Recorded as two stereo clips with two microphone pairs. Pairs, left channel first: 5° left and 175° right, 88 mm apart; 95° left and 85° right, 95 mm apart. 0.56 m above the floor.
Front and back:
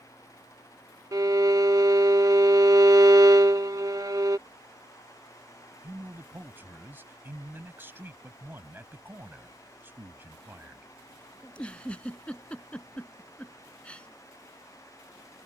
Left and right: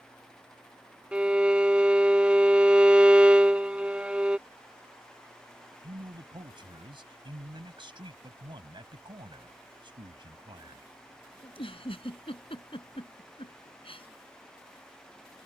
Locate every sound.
1.1 s a violin: 160° right
5.8 s a man speaking: 110° right
11.4 s a giggle: 80° left